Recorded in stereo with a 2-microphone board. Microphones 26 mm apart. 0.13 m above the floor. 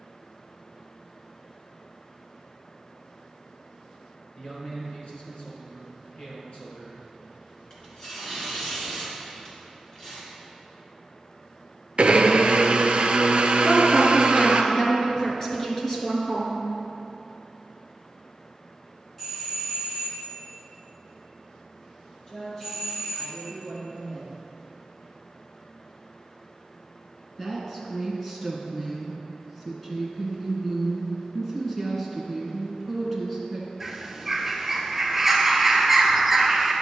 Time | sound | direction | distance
4.3 | a man speaking | 55° left (ahead or behind) | 2.5 m
7.6 | tearing paper | 35° left (ahead or behind) | 2.0 m
12.0 | a blender | 55° right (ahead or behind) | 0.6 m
13.6 | a woman speaking | 30° left (ahead or behind) | 1.6 m
19.2 | a doorbell | 15° left (ahead or behind) | 1.5 m
22.3 | a woman speaking | 40° left (ahead or behind) | 2 m
27.4 | a woman speaking | 10° left (ahead or behind) | 1.6 m
33.8 | a bird | 10° right (ahead or behind) | 0.9 m